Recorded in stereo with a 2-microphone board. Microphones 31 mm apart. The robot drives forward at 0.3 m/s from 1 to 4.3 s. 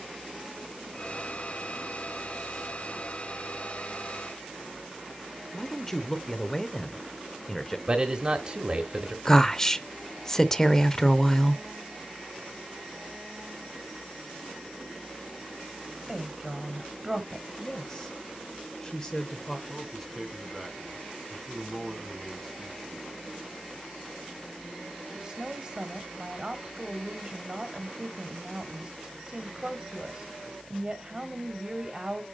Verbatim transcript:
Why don't you look the other way then? Interject. But it is not too late for the... Gosh, said Terry after a while. Hey, John, drop it. Yes. She said the hot rope is taking the back and for the moment remains speechless. The snowy summit, by an optical illusion not unfrequent in mountains, seemed close to us, and yet how many weary hours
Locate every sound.
5.5 s a man speaking: 15° left (ahead or behind), 0.8 m
7.9 s a man speaking: 25° right (ahead or behind), 1.4 m
9.2 s a woman speaking: 15° left (ahead or behind), 0.8 m
16.1 s a woman speaking: 10° right (ahead or behind), 1.6 m
17.6 s a woman speaking: 25° left (ahead or behind), 1.2 m
19.7 s a man speaking: 5° left (ahead or behind), 3 m
25.1 s a woman speaking: 20° right (ahead or behind), 1.6 m